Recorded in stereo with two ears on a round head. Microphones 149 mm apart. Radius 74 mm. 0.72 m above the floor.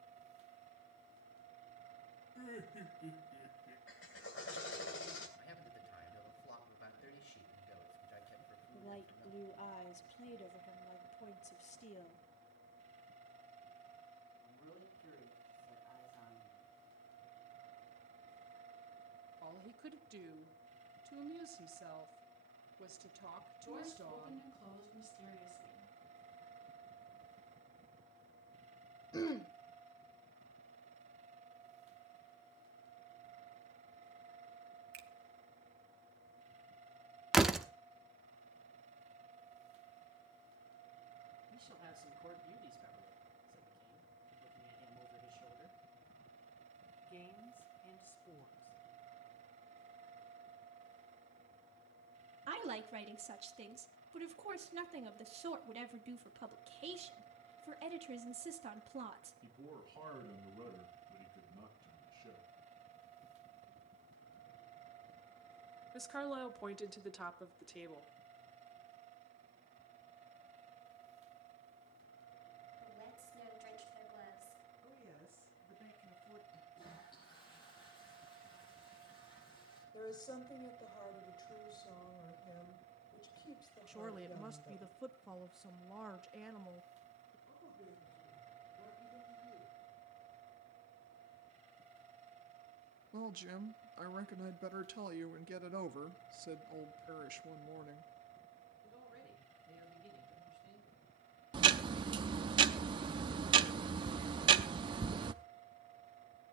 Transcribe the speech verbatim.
I happened at the time to have a flock of about thirty sheep and goats, which I kept for food. Light blue eyes played over him like points of steel. I'm really curious to set eyes on you. All he could do to amuse himself was to talk to his dog. Doors opened and closed mysteriously. We shall have some court beauties, Beverly, said the king, looking at him over his shoulder. Games and sports. I like writing such things, but of course nothing of the sort would ever do for publication, for editors insist on plots. He bore hard on the rudder, but he could not turn the ship. Miss Carlyle pointed to the top of the table. Let snow drench their gloves. Oh yes, the bank can afford it. There is something at the heart of a true song or hymn which keeps the Surely it must be the footfall of some large animal. Oh, baby, what do you do? Well, Jim, I reckon I'd better tell you and get it over, said old Parrish one morning. But already, they are beginning to understand.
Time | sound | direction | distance
2.4 | laughter | 40° left (ahead or behind) | 2.5 m
3.9 | a drill | 80° left | 2.5 m
5.4 | a man speaking | 75° left (ahead or behind) | 3.5 m
8.7 | a woman speaking | 45° left (ahead or behind) | 1.6 m
14.4 | a man speaking | 15° left (ahead or behind) | 7.5 m
19.4 | a woman speaking | 65° right (ahead or behind) | 1.5 m
23.6 | a woman speaking | 35° right (ahead or behind) | 9 m
29.1 | throat clearing | 25° left (ahead or behind) | 1.0 m
34.9 | a finger snap | 65° right (ahead or behind) | 1.5 m
37.3 | a door slam | centre (ahead or behind) | 0.9 m
41.5 | a man speaking | 30° right (ahead or behind) | 6 m
47.0 | a woman speaking | 10° left (ahead or behind) | 1.6 m
52.5 | a woman speaking | 40° right (ahead or behind) | 1.4 m
59.4 | a man speaking | 25° right (ahead or behind) | 5 m
65.9 | a woman speaking | centre (ahead or behind) | 1.3 m
72.8 | a woman speaking | 50° right (ahead or behind) | 3.5 m
74.8 | a woman speaking | 15° right (ahead or behind) | 7.5 m
76.5 | a toilet flushing | 30° left (ahead or behind) | 7.5 m
79.9 | a woman speaking | 25° left (ahead or behind) | 2.5 m
83.9 | a woman speaking | 5° right (ahead or behind) | 0.9 m
87.5 | a man speaking | 30° right (ahead or behind) | 7.5 m
93.1 | a woman speaking | 55° right (ahead or behind) | 0.8 m
98.8 | a man speaking | 5° right (ahead or behind) | 9 m
101.5 | ticking | 30° right (ahead or behind) | 0.5 m